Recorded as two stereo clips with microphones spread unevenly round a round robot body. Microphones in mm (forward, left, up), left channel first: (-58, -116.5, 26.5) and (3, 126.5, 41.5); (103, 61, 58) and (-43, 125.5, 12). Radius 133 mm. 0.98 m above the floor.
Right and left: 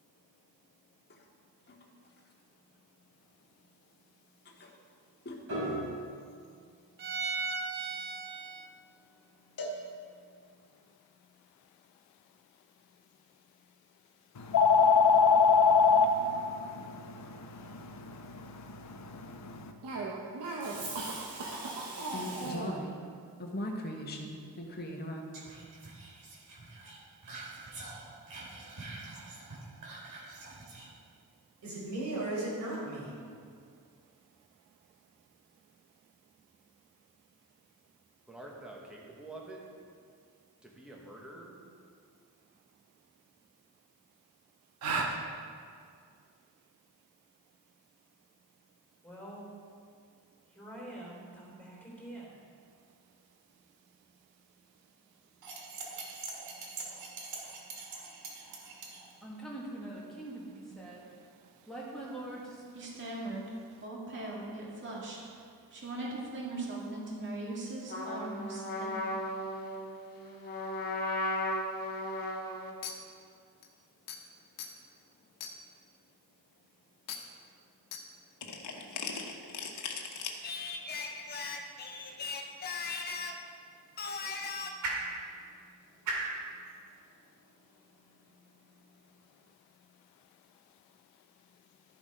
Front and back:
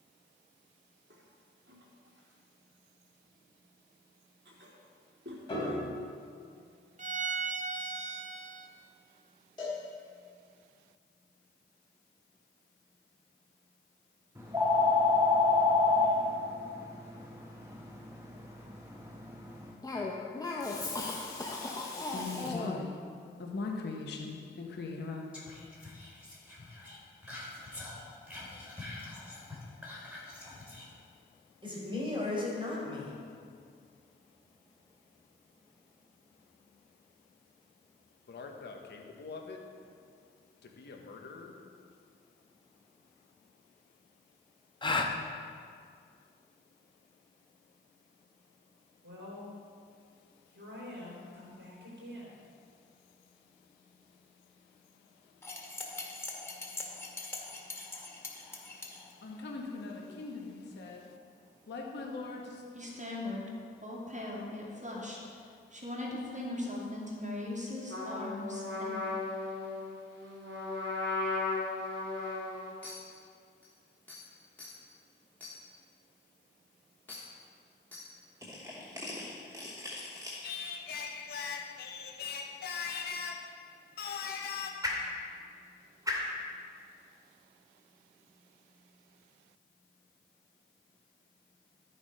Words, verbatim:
Is it me or is it not me? But art thou capable of it? To be a murderer? Well, here I am. I'm back again. I'm coming to another kingdom, he said. Like my lord, she stammered, all pale yet flushed. She wanted to fling herself into Marius's arms and...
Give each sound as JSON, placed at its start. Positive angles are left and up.
{"t": 1.1, "sound": "a toilet flushing", "azimuth_deg": -155, "distance_m": 1.1}
{"t": 5.5, "sound": "a piano", "azimuth_deg": 35, "distance_m": 4.5}
{"t": 7.0, "sound": "a violin", "azimuth_deg": 125, "distance_m": 0.8}
{"t": 9.6, "sound": "a cowbell", "azimuth_deg": -100, "distance_m": 1.5}
{"t": 14.3, "sound": "a phone ringing", "azimuth_deg": -125, "distance_m": 0.7}
{"t": 19.8, "sound": "a cough", "azimuth_deg": 50, "distance_m": 1.1}
{"t": 22.1, "sound": "a woman speaking", "azimuth_deg": -55, "distance_m": 1.3}
{"t": 25.3, "sound": "whispering", "azimuth_deg": 75, "distance_m": 4.0}
{"t": 31.6, "sound": "a man speaking", "azimuth_deg": 95, "distance_m": 4.0}
{"t": 38.3, "sound": "a man speaking", "azimuth_deg": -10, "distance_m": 1.4}
{"t": 44.8, "sound": "a gasp", "azimuth_deg": 40, "distance_m": 1.1}
{"t": 49.0, "sound": "a woman speaking", "azimuth_deg": 170, "distance_m": 3.0}
{"t": 55.4, "sound": "cutlery clinking", "azimuth_deg": 50, "distance_m": 1.9}
{"t": 59.2, "sound": "a woman speaking", "azimuth_deg": -15, "distance_m": 1.9}
{"t": 62.7, "sound": "a woman speaking", "azimuth_deg": 120, "distance_m": 2.5}
{"t": 67.9, "sound": "a trumpet", "azimuth_deg": -155, "distance_m": 1.6}
{"t": 72.8, "sound": "a clink", "azimuth_deg": -105, "distance_m": 1.0}
{"t": 78.4, "sound": "crushing", "azimuth_deg": -120, "distance_m": 1.0}
{"t": 80.4, "sound": "singing", "azimuth_deg": -60, "distance_m": 0.7}
{"t": 84.8, "sound": "a whoosh", "azimuth_deg": 85, "distance_m": 2.5}